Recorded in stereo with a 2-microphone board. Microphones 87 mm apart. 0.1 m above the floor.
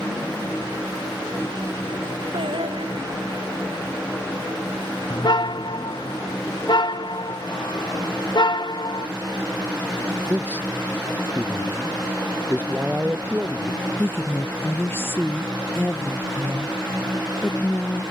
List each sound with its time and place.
2.3 s singing: 80° right
5.1 s a car horn: 60° left (ahead or behind)
10.3 s a man speaking: 15° right (ahead or behind)
14.0 s a woman speaking: 25° left (ahead or behind)